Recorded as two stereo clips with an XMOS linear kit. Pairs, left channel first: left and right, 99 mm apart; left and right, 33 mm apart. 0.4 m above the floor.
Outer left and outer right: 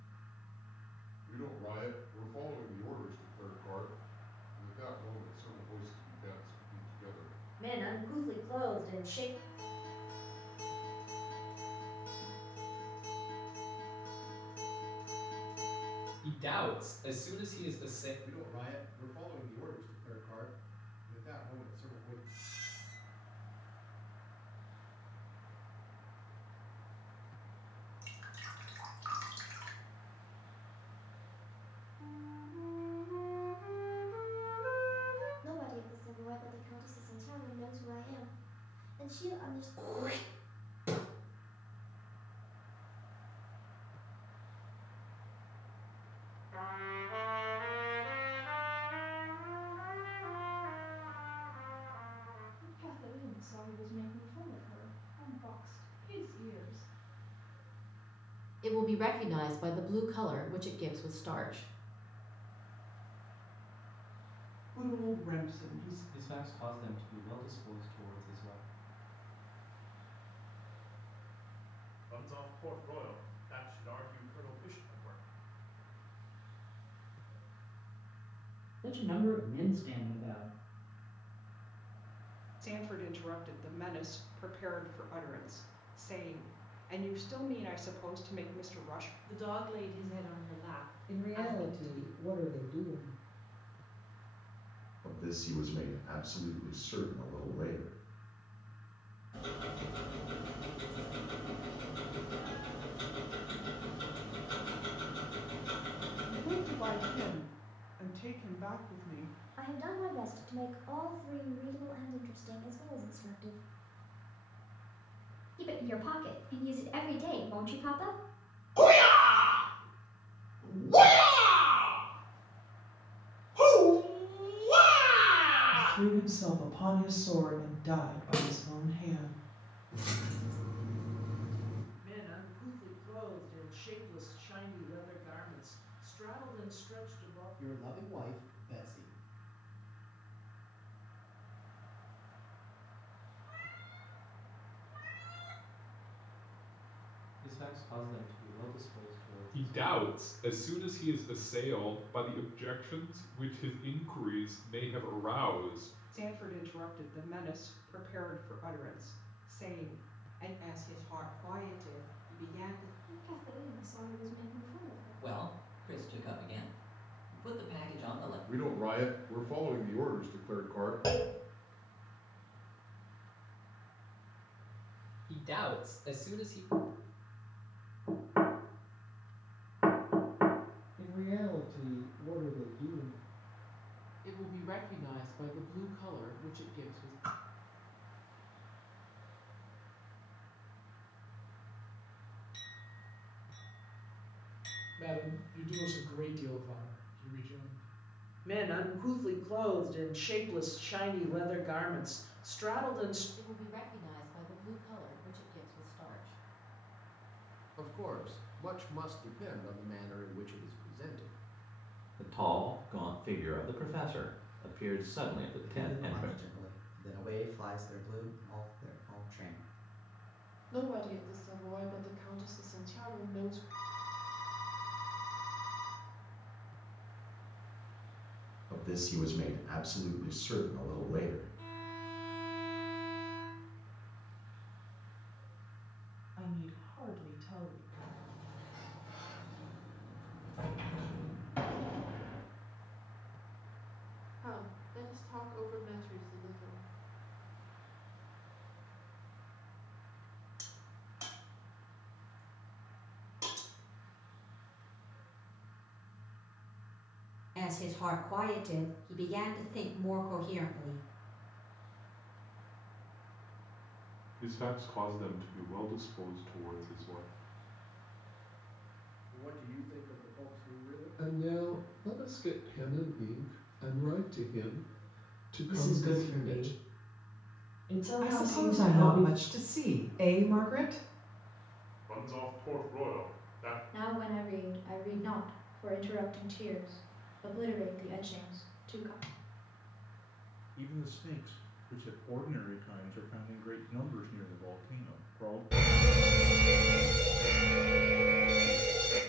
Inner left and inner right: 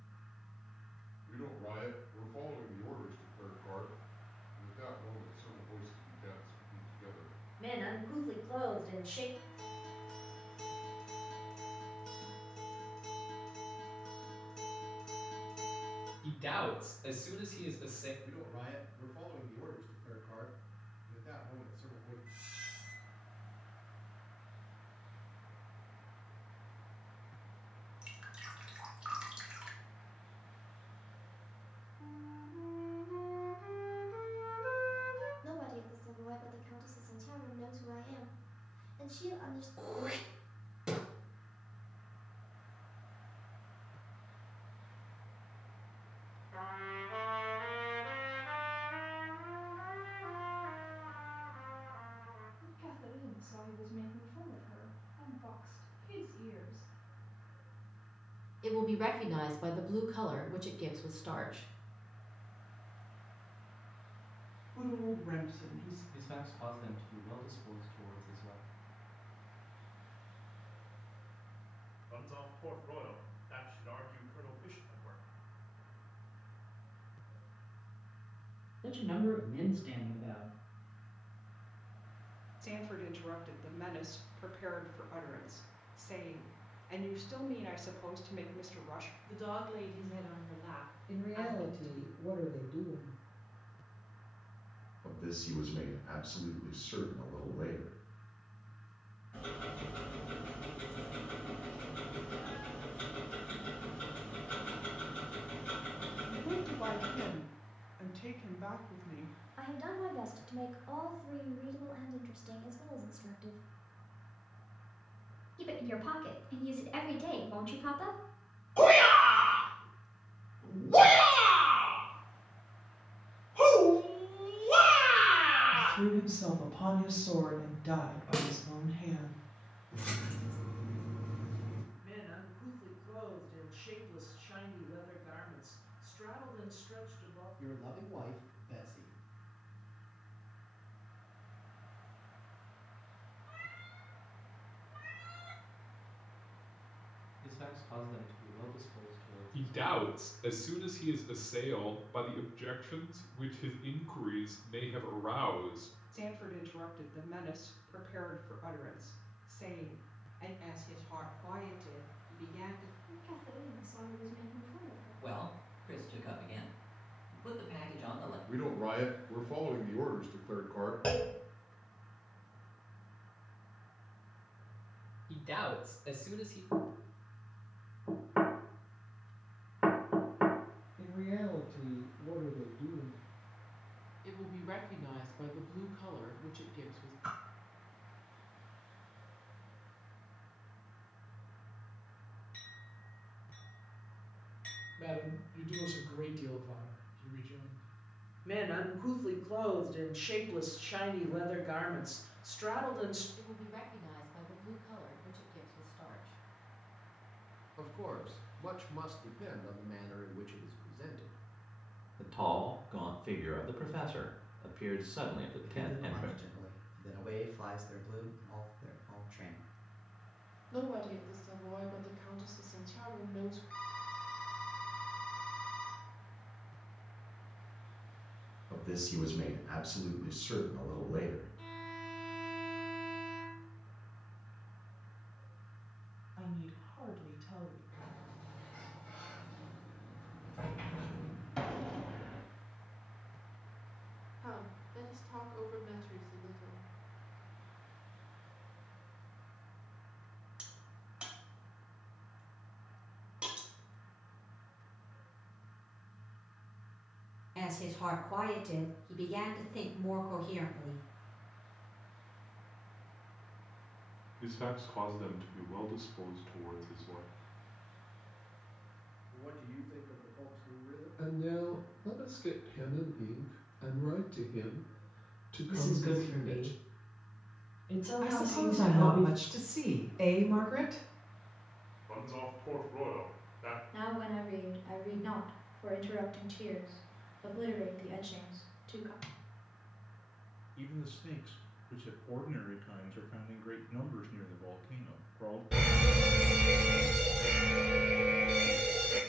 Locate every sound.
1.3 s a man speaking: 55° left (ahead or behind), 2.5 m
7.6 s a woman speaking: 30° left (ahead or behind), 1.5 m
9.3 s a guitar: 20° left (ahead or behind), 1.0 m
16.2 s a man speaking: 45° left (ahead or behind), 1.9 m
18.2 s a man speaking: 5° right (ahead or behind), 1.7 m
22.3 s a squeak: 35° right (ahead or behind), 1.1 m
28.0 s dripping: 25° right (ahead or behind), 0.8 m
32.0 s a flute: 20° right (ahead or behind), 0.8 m
35.4 s a woman speaking: 25° left (ahead or behind), 1.1 m
39.8 s throat clearing: 25° right (ahead or behind), 0.7 m
46.5 s a trumpet: centre (ahead or behind), 1.4 m
52.6 s a woman speaking: 65° left (ahead or behind), 2 m
58.6 s a woman speaking: 5° right (ahead or behind), 0.8 m
64.8 s a woman speaking: 45° left (ahead or behind), 1.7 m
66.1 s a man speaking: 55° left (ahead or behind), 1.9 m
72.1 s a man speaking: 35° left (ahead or behind), 1.8 m
78.8 s a man speaking: 30° right (ahead or behind), 1.3 m
82.6 s a woman speaking: centre (ahead or behind), 0.8 m
89.2 s a woman speaking: 5° right (ahead or behind), 1.1 m
91.1 s a man speaking: 20° left (ahead or behind), 1.8 m
95.0 s a man speaking: 35° left (ahead or behind), 1.1 m
99.3 s ticking: 45° left (ahead or behind), 2.5 m
106.3 s a woman speaking: 25° left (ahead or behind), 1.0 m
109.6 s a woman speaking: 20° right (ahead or behind), 0.8 m
115.6 s a woman speaking: 25° left (ahead or behind), 1.3 m
118.8 s a shout: 55° left (ahead or behind), 2 m
125.7 s a woman speaking: 45° left (ahead or behind), 1.6 m
128.3 s a snare drum: 10° left (ahead or behind), 0.5 m
129.9 s a splash: 60° left (ahead or behind), 2.5 m
132.0 s a woman speaking: centre (ahead or behind), 1.8 m
137.6 s a man speaking: 5° right (ahead or behind), 1.8 m
143.5 s a cat meowing: 35° left (ahead or behind), 2 m
147.4 s a man speaking: 50° left (ahead or behind), 1.8 m
149.5 s a man speaking: 15° left (ahead or behind), 0.9 m
156.1 s a woman speaking: 10° left (ahead or behind), 0.8 m
160.6 s a woman speaking: 30° right (ahead or behind), 1.2 m
163.1 s a woman speaking: 40° right (ahead or behind), 1.3 m
165.2 s a man speaking: 45° left (ahead or behind), 2.0 m
168.5 s a man speaking: 20° right (ahead or behind), 0.7 m
171.0 s a clunk: 40° left (ahead or behind), 0.7 m
175.3 s a man speaking: 40° left (ahead or behind), 1.3 m
176.7 s knocking: 20° right (ahead or behind), 0.8 m
181.0 s a man speaking: 45° left (ahead or behind), 1.1 m
184.2 s a woman speaking: 30° left (ahead or behind), 0.9 m
187.2 s a whoosh: 20° right (ahead or behind), 1.4 m
192.5 s a clink: 55° left (ahead or behind), 1.5 m
195.0 s a man speaking: centre (ahead or behind), 1.6 m
198.4 s a woman speaking: 5° right (ahead or behind), 1.0 m
203.3 s a woman speaking: 25° left (ahead or behind), 1.9 m
207.8 s a man speaking: 5° right (ahead or behind), 0.8 m
212.2 s a man speaking: 20° right (ahead or behind), 0.8 m
215.6 s a man speaking: 30° right (ahead or behind), 1.6 m
220.7 s a woman speaking: 10° left (ahead or behind), 1.3 m
223.7 s a phone ringing: 35° left (ahead or behind), 0.8 m
228.7 s a man speaking: 5° left (ahead or behind), 1.8 m
231.6 s a violin: 20° left (ahead or behind), 0.5 m
236.4 s a woman speaking: 5° left (ahead or behind), 1.9 m
237.9 s a sliding door: 60° left (ahead or behind), 1.8 m
241.6 s an explosion: 20° left (ahead or behind), 0.8 m
244.4 s a woman speaking: 15° right (ahead or behind), 0.9 m
250.6 s a crack: 30° right (ahead or behind), 1.0 m
257.6 s a woman speaking: 5° left (ahead or behind), 1.1 m
264.4 s a man speaking: 25° left (ahead or behind), 1.3 m
269.3 s a man speaking: centre (ahead or behind), 1.8 m
271.2 s a woman speaking: 50° left (ahead or behind), 2.5 m
275.7 s a woman speaking: 55° left (ahead or behind), 1.9 m
278.2 s a woman speaking: 15° right (ahead or behind), 1.3 m
282.1 s a man speaking: 5° right (ahead or behind), 1.0 m
283.9 s a woman speaking: 10° left (ahead or behind), 1.5 m
289.2 s tapping: 20° left (ahead or behind), 0.6 m
290.8 s a man speaking: 30° left (ahead or behind), 0.9 m
295.7 s a fire alarm: 10° right (ahead or behind), 1.8 m